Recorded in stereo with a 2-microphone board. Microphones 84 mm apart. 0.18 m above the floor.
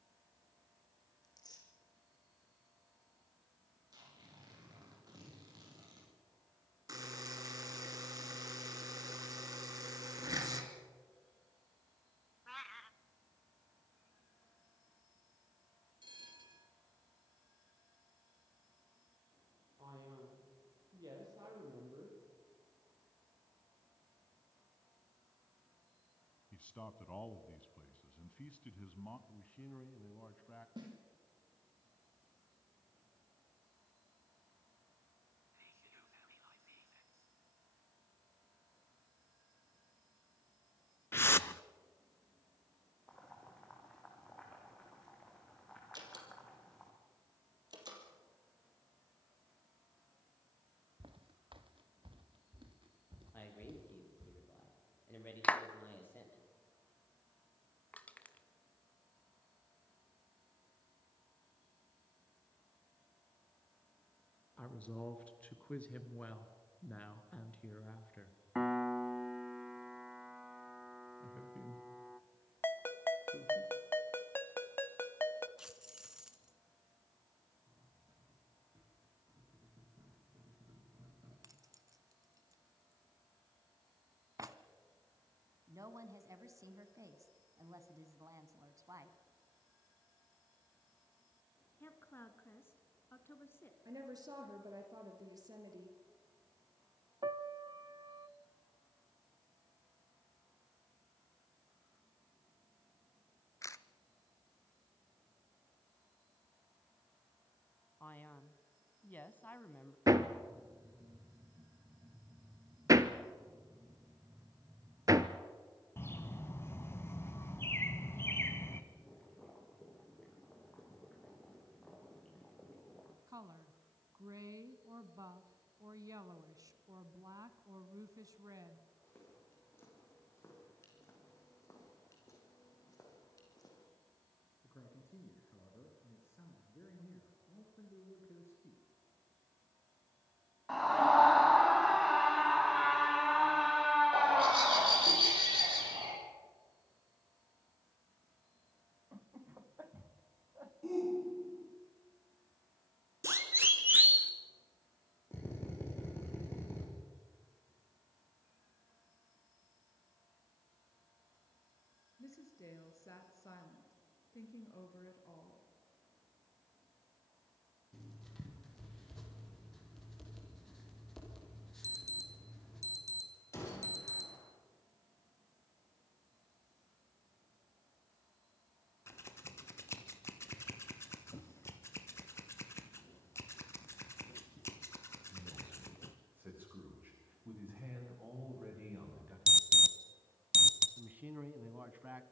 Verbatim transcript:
I um yes, I remember. He stopped at all of these places and feasted his mo- machinery in a large factory. I agree with you, he replied, and am ready to give my assent. I resolved to quiz him well, now and hereafter. I have been No one has ever seen her face, unless it is the landlord's wife. Camp Cloudcrest, October sixth. I never saw her, but I thought of the Yosemite. I, um, yes, I remember. Color, gray or buff or yellowish or black or roofish red. The cry continued, however, and it sounded very near, almost under the woodcutter's feet. Missus Dale sat silent, thinking over it all. No, said Scrooge, with his hand already on the ducky. The machinery in a large factory.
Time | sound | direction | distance
1.2 | tearing paper | 50° left (ahead or behind) | 3.5 m
3.9 | tearing paper | 50° right (ahead or behind) | 8.5 m
6.9 | a buzzer | 45° right (ahead or behind) | 3 m
12.5 | a cat meowing | centre (ahead or behind) | 0.7 m
16.0 | a bell | 65° right (ahead or behind) | 2.5 m
19.8 | a man speaking | 50° right (ahead or behind) | 7.5 m
26.5 | a man speaking | 15° left (ahead or behind) | 1.2 m
29.3 | a man speaking | 15° left (ahead or behind) | 1.0 m
30.8 | a snare drum | 60° right (ahead or behind) | 6.5 m
35.5 | whispering | 30° right (ahead or behind) | 1.5 m
41.1 | a whoosh | 30° left (ahead or behind) | 0.6 m
43.1 | boiling | 10° left (ahead or behind) | 5 m
45.9 | a door slam | 55° right (ahead or behind) | 4 m
51.0 | footsteps | 85° right | 1.2 m
53.3 | a man speaking | 25° left (ahead or behind) | 5.5 m
55.4 | a clap | 15° left (ahead or behind) | 0.9 m
57.9 | crushing | 20° left (ahead or behind) | 1.4 m
64.6 | a woman speaking | 15° left (ahead or behind) | 2 m
68.5 | a piano | 5° right (ahead or behind) | 0.7 m
71.2 | a man speaking | 10° left (ahead or behind) | 3 m
72.6 | a ringtone | 25° left (ahead or behind) | 0.7 m
75.6 | keys jangling | 5° right (ahead or behind) | 1.6 m
77.7 | cutlery clinking | 45° right (ahead or behind) | 8 m
81.4 | keys jangling | 40° right (ahead or behind) | 1.2 m
85.7 | a woman speaking | 40° right (ahead or behind) | 1.7 m
91.8 | a woman speaking | 25° left (ahead or behind) | 2 m
93.8 | a woman speaking | 50° right (ahead or behind) | 4.5 m
97.2 | a piano | 50° right (ahead or behind) | 0.6 m
103.6 | a camera shutter | 35° left (ahead or behind) | 0.7 m
108.0 | a man speaking | 20° left (ahead or behind) | 1.1 m
110.1 | hammering | 40° right (ahead or behind) | 1.0 m
116.0 | a bird | 30° left (ahead or behind) | 1.7 m
118.9 | boiling | 10° left (ahead or behind) | 5.5 m
123.3 | a woman speaking | 40° right (ahead or behind) | 1.4 m
129.0 | footsteps | 25° left (ahead or behind) | 10 m
134.6 | a man speaking | 30° left (ahead or behind) | 3 m
140.7 | a scream | centre (ahead or behind) | 1.1 m
144.1 | a bird | 80° right | 8.5 m
149.1 | laughter | 25° right (ahead or behind) | 1.1 m
150.8 | a shout | centre (ahead or behind) | 1.5 m
153.2 | a siren | 30° right (ahead or behind) | 2 m
155.3 | a drill | 30° left (ahead or behind) | 6 m
162.2 | a woman speaking | 40° left (ahead or behind) | 3.5 m
167.9 | writing | 5° left (ahead or behind) | 5.5 m
171.8 | an alarm | 35° right (ahead or behind) | 3 m
173.5 | a gunshot | 35° left (ahead or behind) | 5.5 m
179.1 | scissors | 30° left (ahead or behind) | 1.5 m
185.3 | a man speaking | 20° right (ahead or behind) | 9 m
189.5 | an alarm | 10° right (ahead or behind) | 0.9 m
191.0 | a man speaking | 20° right (ahead or behind) | 1.5 m